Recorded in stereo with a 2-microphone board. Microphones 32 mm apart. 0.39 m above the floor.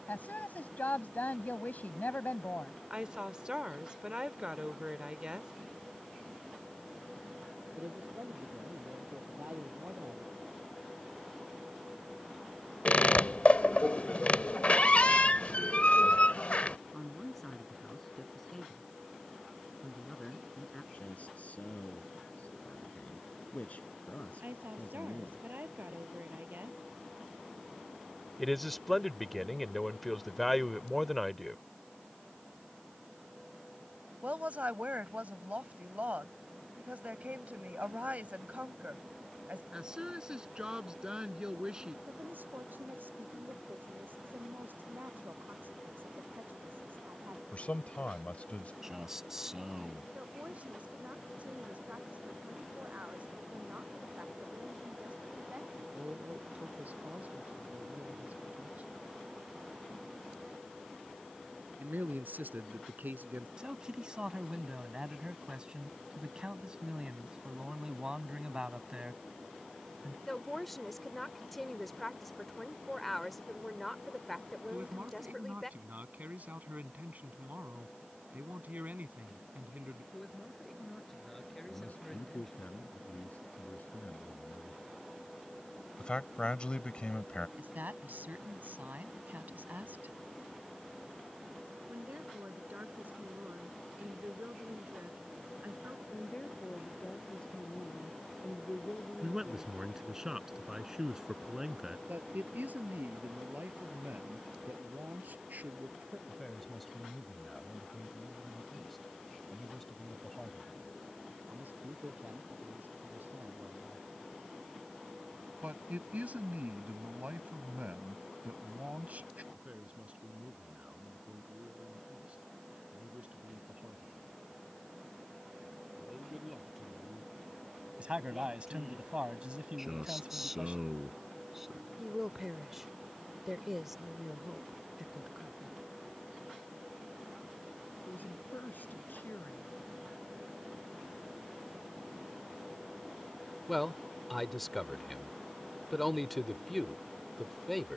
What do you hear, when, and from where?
0.1 s a woman speaking: 65° left (ahead or behind)
2.9 s a woman speaking: 30° right (ahead or behind)
7.8 s a man speaking: 65° right (ahead or behind)
12.8 s a squeak: 45° left (ahead or behind)
16.9 s a man speaking: 10° left (ahead or behind)
20.9 s a man speaking: 50° left (ahead or behind)
24.4 s a woman speaking: 85° right
28.4 s a man speaking: 5° left (ahead or behind)
34.2 s a woman speaking: 50° right (ahead or behind)
39.7 s a woman speaking: 25° right (ahead or behind)
42.1 s a woman speaking: 85° right
47.5 s a man speaking: 50° left (ahead or behind)
48.8 s a man speaking: 15° right (ahead or behind)
50.1 s a woman speaking: 50° right (ahead or behind)
55.8 s a woman speaking: 55° right (ahead or behind)
61.8 s a man speaking: 75° right (ahead or behind)
63.6 s a man speaking: 30° right (ahead or behind)
70.3 s a woman speaking: 5° left (ahead or behind)
74.7 s a man speaking: 60° right (ahead or behind)
80.1 s a man speaking: 5° left (ahead or behind)
81.7 s a man speaking: 65° left (ahead or behind)
86.0 s a man speaking: 35° left (ahead or behind)
87.6 s a woman speaking: 70° right (ahead or behind)
91.9 s a woman speaking: 60° right (ahead or behind)
96.1 s a woman speaking: 35° left (ahead or behind)
99.2 s a man speaking: 20° right (ahead or behind)
102.1 s a man speaking: 60° right (ahead or behind)
106.3 s a man speaking: 10° left (ahead or behind)
111.5 s a man speaking: 75° right (ahead or behind)
115.6 s a man speaking: 55° right (ahead or behind)
119.5 s a man speaking: 45° right (ahead or behind)
126.0 s a man speaking: centre (ahead or behind)
128.0 s a man speaking: 35° right (ahead or behind)
129.8 s a man speaking: 15° right (ahead or behind)
132.0 s a woman speaking: 10° right (ahead or behind)
138.1 s a woman speaking: 75° left (ahead or behind)
143.7 s a man speaking: 5° left (ahead or behind)